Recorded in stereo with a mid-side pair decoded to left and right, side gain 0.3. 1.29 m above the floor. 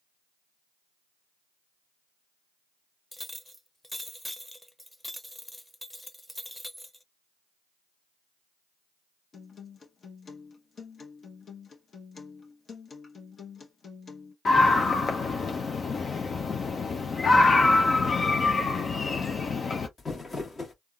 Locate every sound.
3.1 s a clink: 5° left, 0.8 m
9.3 s a guitar: 60° left, 1.0 m
14.4 s a scream: 65° left, 0.5 m
20.0 s crumpling: 55° left, 1.3 m